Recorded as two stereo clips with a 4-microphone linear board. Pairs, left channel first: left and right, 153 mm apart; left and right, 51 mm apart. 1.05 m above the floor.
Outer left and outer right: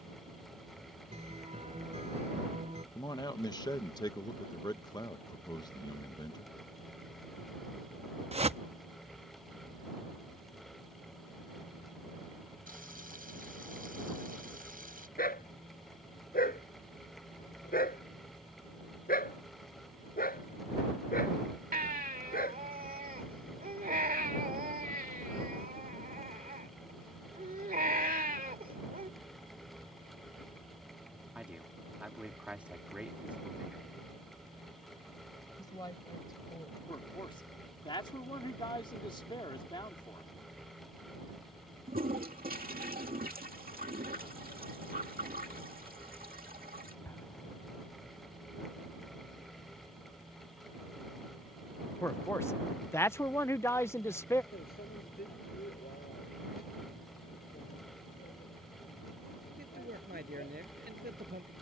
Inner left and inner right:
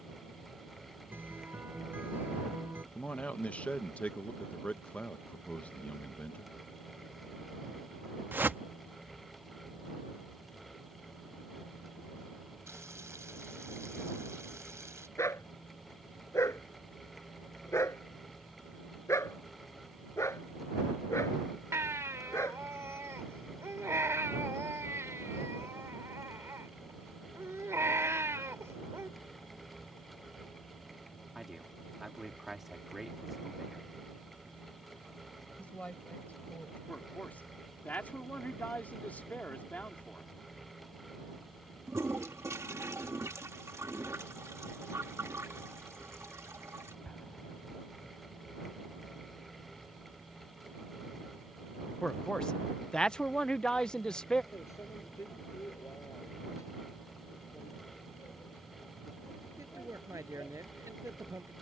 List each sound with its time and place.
1.1 s a guitar: 45° right (ahead or behind)
3.0 s a man speaking: 25° left (ahead or behind)
8.3 s a whoosh: 45° right (ahead or behind)
12.7 s frying: 70° right (ahead or behind)
15.2 s a dog barking: 75° left (ahead or behind)
21.7 s a baby crying: 70° right (ahead or behind)
31.4 s a man speaking: 5° right (ahead or behind)
35.6 s a woman speaking: 25° left (ahead or behind)
36.9 s a man speaking: 30° left (ahead or behind)
41.9 s a toilet flushing: 70° right (ahead or behind)
47.0 s an explosion: 15° left (ahead or behind)
52.0 s a man speaking: 15° left (ahead or behind)
54.5 s a microwave: 80° left
59.6 s a man speaking: 90° right